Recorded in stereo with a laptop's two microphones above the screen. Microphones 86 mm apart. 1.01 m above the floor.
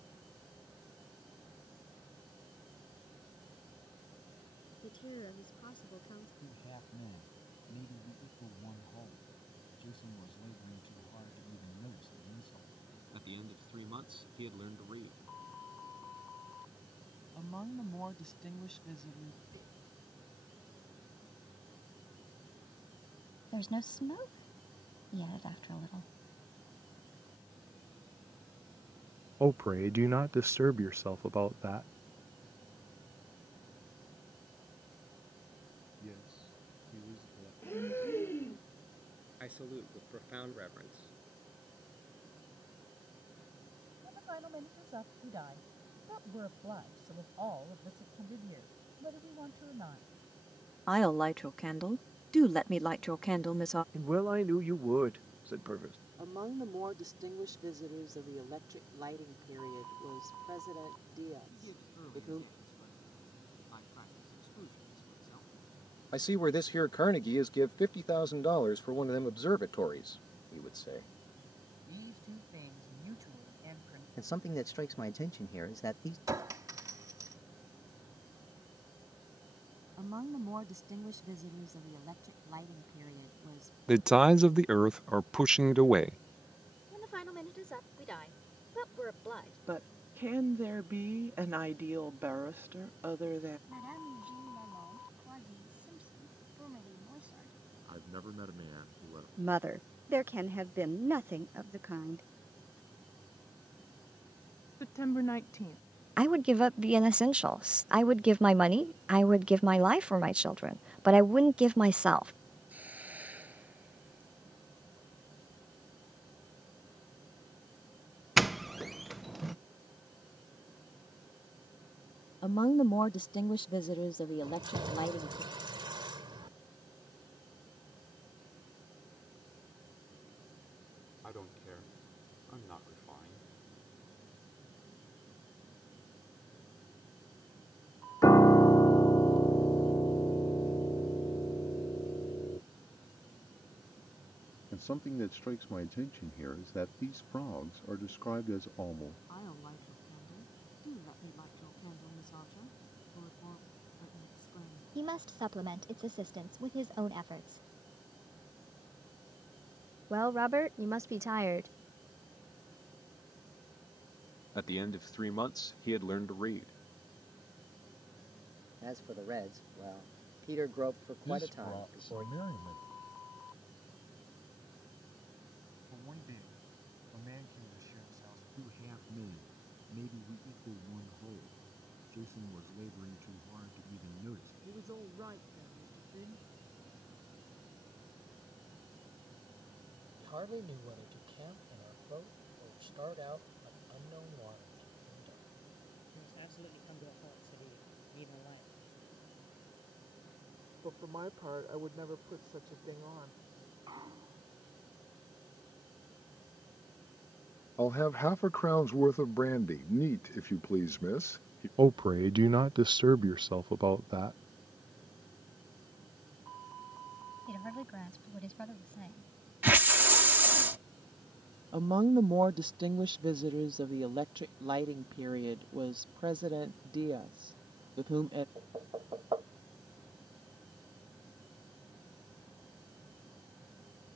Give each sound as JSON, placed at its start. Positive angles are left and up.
{"t": 4.8, "sound": "a woman speaking", "side_deg": 65}
{"t": 6.4, "sound": "a man speaking", "side_deg": 85}
{"t": 13.1, "sound": "a man speaking", "side_deg": -80}
{"t": 17.3, "sound": "a woman speaking", "side_deg": 5}
{"t": 19.4, "sound": "whispering", "side_deg": -45}
{"t": 23.5, "sound": "a woman speaking", "side_deg": 65}
{"t": 29.4, "sound": "a man speaking", "side_deg": -30}
{"t": 36.0, "sound": "a man speaking", "side_deg": -10}
{"t": 37.6, "sound": "breathing", "side_deg": 25}
{"t": 39.4, "sound": "a man speaking", "side_deg": -15}
{"t": 44.0, "sound": "a woman speaking", "side_deg": -50}
{"t": 50.9, "sound": "a woman speaking", "side_deg": 5}
{"t": 53.9, "sound": "a man speaking", "side_deg": -20}
{"t": 56.2, "sound": "a woman speaking", "side_deg": -50}
{"t": 61.5, "sound": "a man speaking", "side_deg": 55}
{"t": 66.1, "sound": "a man speaking", "side_deg": 50}
{"t": 71.9, "sound": "a man speaking", "side_deg": -45}
{"t": 74.2, "sound": "a man speaking", "side_deg": 40}
{"t": 76.3, "sound": "a clink", "side_deg": -40}
{"t": 80.0, "sound": "a woman speaking", "side_deg": -40}
{"t": 83.9, "sound": "a man speaking", "side_deg": -10}
{"t": 86.9, "sound": "a woman speaking", "side_deg": 10}
{"t": 89.7, "sound": "a woman speaking", "side_deg": -30}
{"t": 93.7, "sound": "a woman speaking", "side_deg": -15}
{"t": 97.8, "sound": "a man speaking", "side_deg": -65}
{"t": 99.4, "sound": "a woman speaking", "side_deg": -25}
{"t": 104.8, "sound": "a woman speaking", "side_deg": 35}
{"t": 106.2, "sound": "a woman speaking", "side_deg": -15}
{"t": 112.7, "sound": "a hiss", "side_deg": -20}
{"t": 118.4, "sound": "a doorbell", "side_deg": 0}
{"t": 122.4, "sound": "a woman speaking", "side_deg": 65}
{"t": 124.4, "sound": "keys jangling", "side_deg": -65}
{"t": 131.2, "sound": "a man speaking", "side_deg": 5}
{"t": 138.2, "sound": "a piano", "side_deg": 40}
{"t": 144.7, "sound": "a man speaking", "side_deg": 35}
{"t": 149.3, "sound": "a woman speaking", "side_deg": 60}
{"t": 154.9, "sound": "a woman speaking", "side_deg": -60}
{"t": 160.1, "sound": "a woman speaking", "side_deg": -35}
{"t": 164.6, "sound": "a man speaking", "side_deg": 50}
{"t": 168.8, "sound": "a man speaking", "side_deg": -40}
{"t": 171.2, "sound": "a man speaking", "side_deg": 85}
{"t": 175.9, "sound": "a man speaking", "side_deg": -40}
{"t": 178.6, "sound": "a man speaking", "side_deg": -35}
{"t": 184.6, "sound": "a woman speaking", "side_deg": -40}
{"t": 190.2, "sound": "a man speaking", "side_deg": -80}
{"t": 196.1, "sound": "a man speaking", "side_deg": 90}
{"t": 200.8, "sound": "a woman speaking", "side_deg": -65}
{"t": 203.9, "sound": "a clunk", "side_deg": -55}
{"t": 207.8, "sound": "a man speaking", "side_deg": 30}
{"t": 211.8, "sound": "a man speaking", "side_deg": -65}
{"t": 217.5, "sound": "a woman speaking", "side_deg": 15}
{"t": 219.6, "sound": "a hiss", "side_deg": -25}
{"t": 221.7, "sound": "a woman speaking", "side_deg": -65}
{"t": 228.6, "sound": "knocking", "side_deg": -80}